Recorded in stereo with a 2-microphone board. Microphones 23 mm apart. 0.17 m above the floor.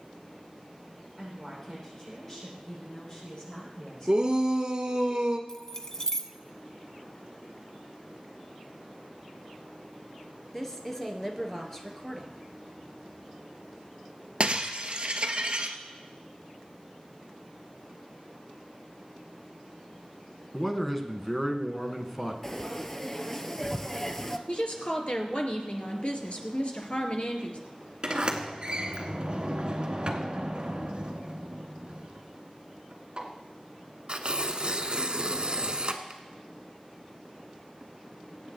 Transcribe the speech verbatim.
And why can't you cherish her, even though she is not yet? Ooh. This is a LibriVox recording. The weather has been very warm and fun. We just called there one evening on business with Mister Harmon Andrews.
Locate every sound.
1.2 s a woman speaking: 5° left (ahead or behind), 8 m; by 4.6 s 30° left (ahead or behind), 7.5 m
4.1 s a shout: 30° right (ahead or behind), 2.5 m
5.5 s keys jangling: 25° left (ahead or behind), 1.0 m
10.5 s a woman speaking: 15° left (ahead or behind), 2.5 m
14.4 s breaking glass: 50° right (ahead or behind), 1.3 m
20.5 s a man speaking: 5° left (ahead or behind), 2 m
22.4 s frying: 15° left (ahead or behind), 1.2 m
24.5 s a woman speaking: 55° left (ahead or behind), 3 m
28.0 s a sliding door: 40° right (ahead or behind), 2.5 m
34.1 s tearing paper: 40° right (ahead or behind), 1.2 m